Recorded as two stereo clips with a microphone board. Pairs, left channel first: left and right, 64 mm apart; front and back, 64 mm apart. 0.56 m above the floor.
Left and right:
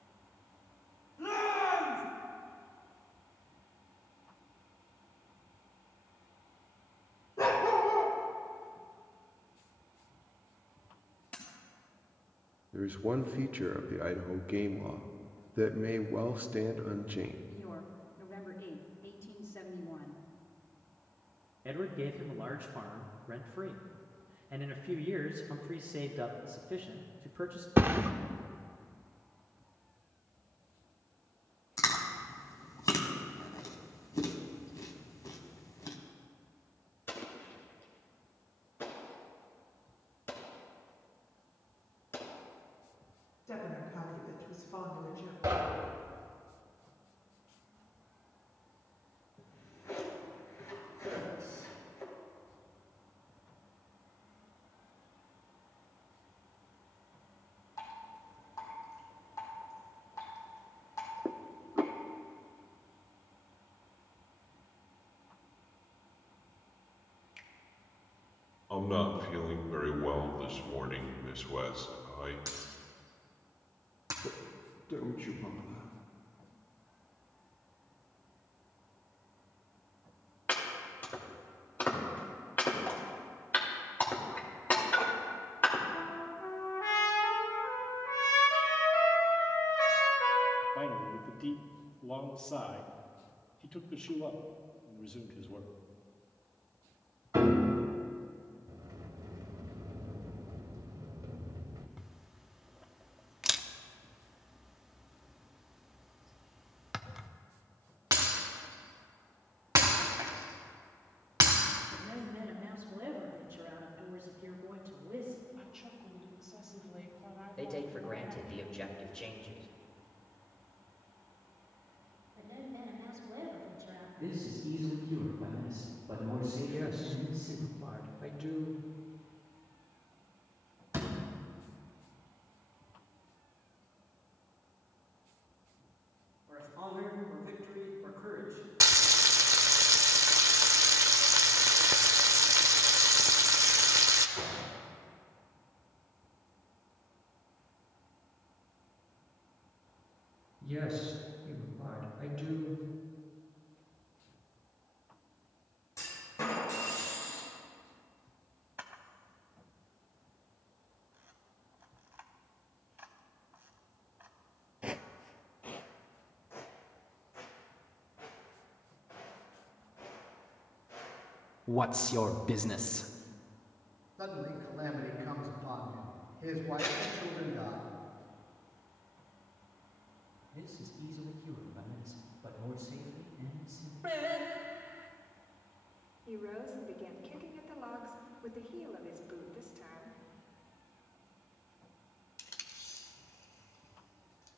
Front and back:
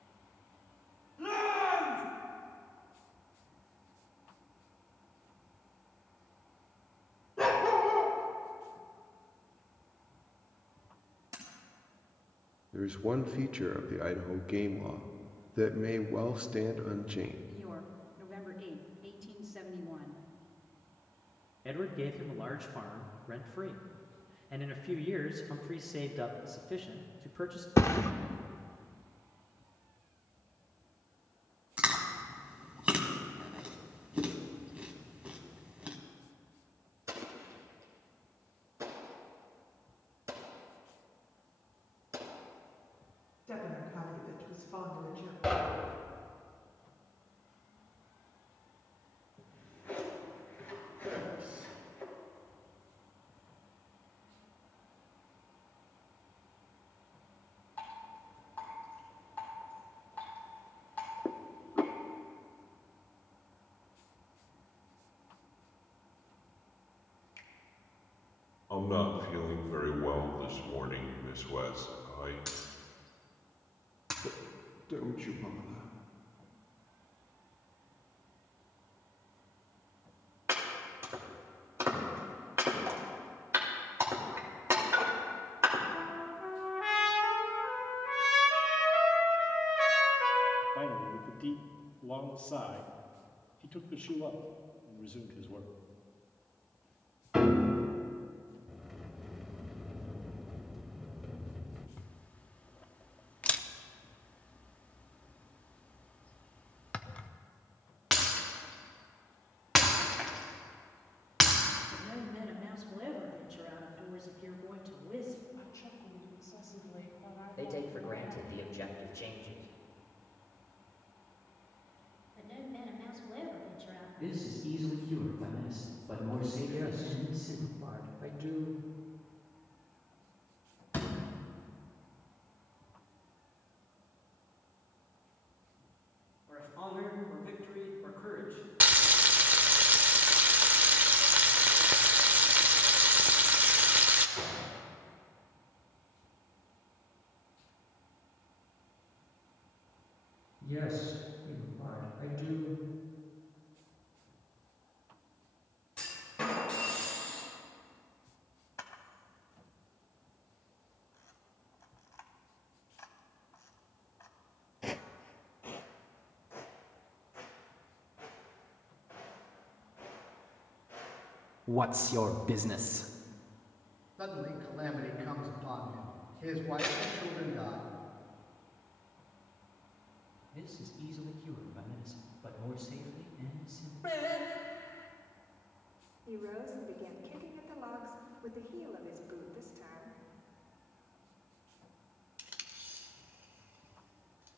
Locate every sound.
1.2 s a shout: 65° left, 5.5 m
7.4 s a dog barking: 80° left, 3 m
11.3 s a dropped coin: 155° left, 3 m
12.7 s a man speaking: 125° right, 0.8 m
17.5 s a woman speaking: 95° left, 1.7 m
21.6 s a man speaking: 100° right, 1.0 m
27.8 s a thud: 40° right, 0.5 m
31.8 s chewing: 110° left, 1.3 m
37.1 s an explosion: 140° left, 1.8 m
43.5 s a woman speaking: 65° left, 7 m
45.4 s knocking: 85° right, 1.9 m
49.4 s a drawer: 55° left, 3 m
51.0 s a man speaking: 115° right, 3.5 m
57.8 s dripping: 60° left, 4 m
61.2 s dishes clattering: 55° right, 0.6 m
67.4 s a finger snap: 10° right, 1.6 m
68.7 s a man speaking: 10° left, 1.8 m
72.5 s breaking glass: 85° right, 3 m
74.2 s a man speaking: 65° left, 1.1 m
80.5 s chopping: 145° left, 2 m
85.9 s a trumpet: 90° left, 2.5 m
90.8 s a man speaking: 35° left, 1.4 m
97.3 s a piano: 105° right, 3 m
98.7 s a sliding door: 95° right, 0.8 m
102.0 s a camera shutter: 10° right, 0.5 m
108.1 s breaking glass: 90° right, 3.5 m
111.9 s a woman speaking: 105° right, 2 m
115.6 s a woman speaking: 10° right, 3 m
117.6 s a man speaking: 15° left, 2 m
122.3 s a woman speaking: 80° right, 6 m
124.2 s a man speaking: 95° right, 5 m
126.6 s a woman speaking: 170° right, 1.3 m
130.9 s a door slam: 55° right, 2.5 m
136.5 s a man speaking: 60° right, 5.5 m
138.8 s frying: 120° right, 0.6 m
144.4 s a gunshot: 115° right, 1.4 m
150.6 s a woman speaking: 10° right, 6.5 m
156.0 s a clunk: 70° left, 4.5 m
158.8 s a camera shutter: 40° right, 0.9 m
164.8 s footsteps: 100° right, 0.5 m; by 171.2 s 50° left, 5 m
171.7 s a man speaking: 155° left, 0.7 m
174.2 s a man speaking: 110° right, 4 m
176.8 s scissors: 70° left, 3.5 m
180.5 s a man speaking: 85° right, 4 m
184.0 s singing: 40° right, 1.1 m
186.3 s a woman speaking: 160° right, 2.5 m
192.4 s tape being pulled: 125° left, 0.9 m